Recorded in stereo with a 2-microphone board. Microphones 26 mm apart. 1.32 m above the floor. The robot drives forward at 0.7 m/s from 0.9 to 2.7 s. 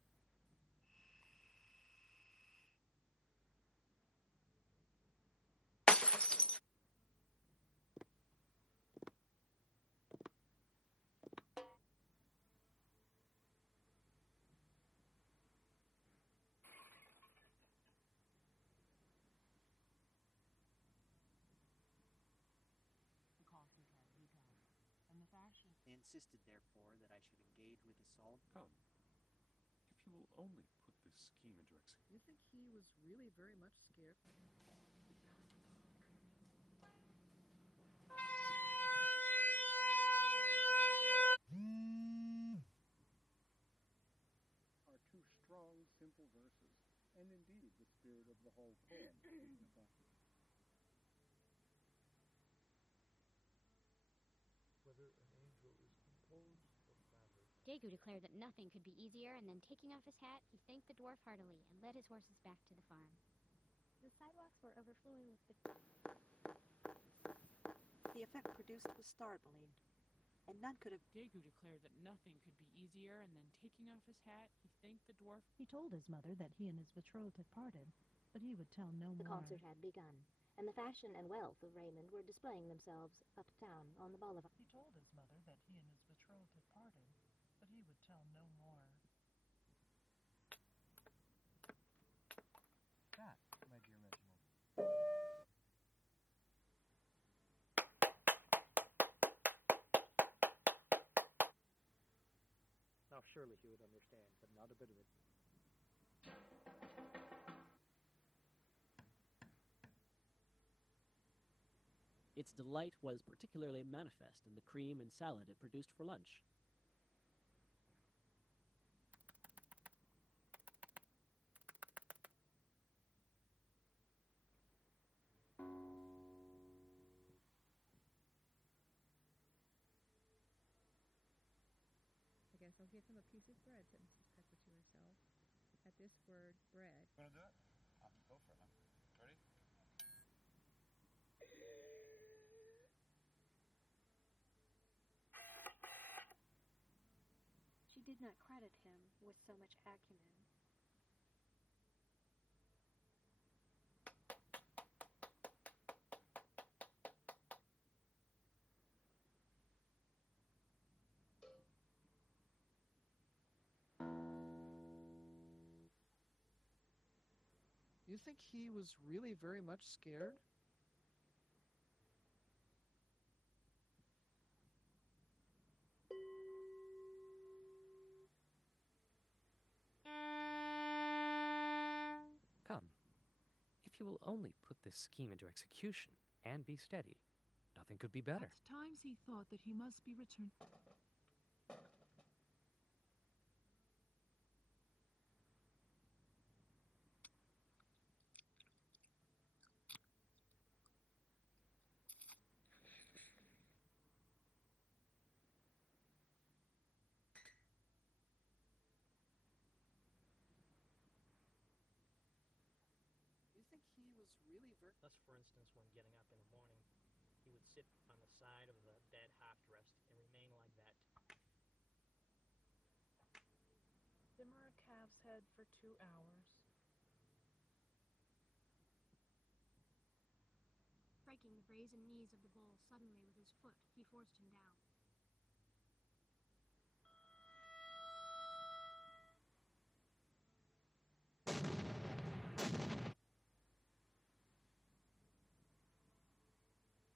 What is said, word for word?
They insisted, therefore, that I should engage with Isolde. Come. If you will only put this scheme into execution. You think he was really very much scared? Are two strong, simple verses, and indeed the spirit of the whole poem. Whether an angel is composed of fabric. Daegu declared that nothing could be easier, and then taking off his hat, he thanked the dwarf heartily and led his horses back to the farm. The sidewalks were overflowing with the... The effect produced was startling, and none could have... Daegu declared that nothing could be easier, and then taking off his hat, he thanked the dwarf... He told his mother that he and his betrothed had parted, but he would tell no more. The concert had begun, and the fashion and wealth of Raymond were displaying themselves uptown on the boulevard. He told his mother that he and his betrothed had parted, but he would tell no more. That, my dear Reginald. Now surely he would understand, but not a bit of it. Its delight was particularly manifest in the cream and salad it produced for lunch. I guess I'll give him a piece of bread, said Missus Pepper to herself. At this word, bread. Want to do it? I'll go for it, huh? Ready? She did not credit him with so much acumen. You think he was really very much scared? Come, if you will only put this scheme into execution and be steady, nothing could be better. At times he thought that he must be returned. He was really very... Thus, for instance, when getting up in the morning, he would sit on the side of the bed half-dressed and remain like that. Simmer a calf's head for two hours. Striking the brazen knees of the bull suddenly with his foot, he forced him down.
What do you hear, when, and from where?
5.9 s breaking glass: 40° left (ahead or behind)
8.0 s tapping: 35° right (ahead or behind)
11.6 s a snare drum: 20° right (ahead or behind)
16.6 s breaking glass: 70° left (ahead or behind)
23.4 s a woman speaking: 65° left (ahead or behind)
25.9 s a man speaking: 20° left (ahead or behind)
28.5 s a man speaking: 20° right (ahead or behind)
32.1 s a man speaking: 70° left (ahead or behind)
34.2 s whispering: 5° left (ahead or behind)
38.1 s a siren: 75° left (ahead or behind); by 41.4 s 60° left (ahead or behind)
41.5 s a phone buzzing: 25° left (ahead or behind)
44.9 s a man speaking: 50° right (ahead or behind)
48.9 s throat clearing: 75° left (ahead or behind)
54.8 s a man speaking: 55° right (ahead or behind)
57.6 s a woman speaking: 45° right (ahead or behind)
64.0 s a woman speaking: 55° left (ahead or behind)
65.7 s dripping: 50° left (ahead or behind)
68.1 s a woman speaking: 30° left (ahead or behind)
71.1 s a woman speaking: 10° right (ahead or behind)
75.6 s a woman speaking: 50° right (ahead or behind)
79.2 s a woman speaking: 60° left (ahead or behind)
84.6 s a woman speaking: 75° left (ahead or behind)
90.5 s chopping: 60° left (ahead or behind)
93.2 s a man speaking: 40° left (ahead or behind)
94.8 s a piano: 15° right (ahead or behind)
97.8 s a clap: 80° right
103.1 s a man speaking: 80° right
106.2 s knocking: 45° right (ahead or behind)
109.0 s hammering: 25° left (ahead or behind)
112.4 s a man speaking: centre (ahead or behind)
119.1 s typing on a keyboard: 75° right (ahead or behind)
125.6 s a guitar: 85° left
132.5 s a woman speaking: 40° left (ahead or behind)
137.2 s a bicycle bell: 30° right (ahead or behind)
141.4 s breathing: 55° left (ahead or behind)
145.3 s a camera shutter: 85° left
147.9 s a woman speaking: 50° right (ahead or behind)
154.1 s a clap: 90° left
161.4 s a cowbell: 30° left (ahead or behind)
164.0 s a guitar: 35° left (ahead or behind)
168.1 s a man speaking: 30° left (ahead or behind)
170.2 s a cowbell: 60° left (ahead or behind)
176.1 s a bell: 15° left (ahead or behind)
180.1 s a violin: 35° left (ahead or behind)
182.7 s a man speaking: centre (ahead or behind)
188.4 s a woman speaking: 35° left (ahead or behind)
190.6 s a thud: 40° left (ahead or behind)
197.2 s chewing: 60° left (ahead or behind)
202.7 s a sneeze: 85° left
207.3 s a clink: 40° left (ahead or behind)
213.5 s a man speaking: 15° left (ahead or behind)
215.0 s a man speaking: 45° right (ahead or behind)
221.2 s a crack: 30° right (ahead or behind)
224.4 s a woman speaking: 60° left (ahead or behind)
231.3 s a woman speaking: 20° left (ahead or behind)
237.1 s a violin: 35° left (ahead or behind)
241.5 s an explosion: 25° left (ahead or behind)